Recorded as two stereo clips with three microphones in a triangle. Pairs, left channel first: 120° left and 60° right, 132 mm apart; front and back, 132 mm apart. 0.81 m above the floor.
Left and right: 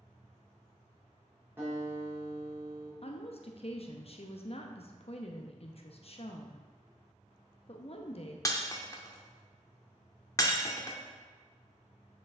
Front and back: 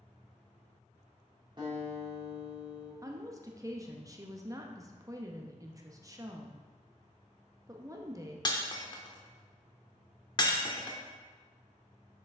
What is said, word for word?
On most occasions she was not disappointed in the interest shown, but one day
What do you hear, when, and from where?
1.6 s a guitar: 130° right, 3 m
3.0 s a woman speaking: 125° left, 0.7 m
8.4 s breaking glass: 55° left, 0.9 m